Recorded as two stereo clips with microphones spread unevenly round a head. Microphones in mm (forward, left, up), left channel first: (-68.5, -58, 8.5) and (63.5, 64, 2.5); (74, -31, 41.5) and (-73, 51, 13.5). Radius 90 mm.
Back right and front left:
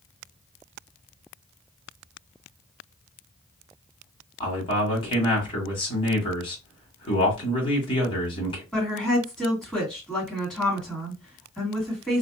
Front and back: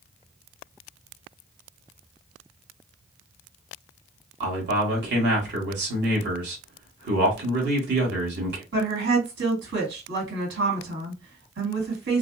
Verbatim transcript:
Ali Baba came after with some neighbors, who often relieved the others in case. But her head still twitched like an automaton, and with a face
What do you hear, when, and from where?
4.4 s a man speaking: 160° left, 1.5 m
8.7 s a woman speaking: 135° left, 1.8 m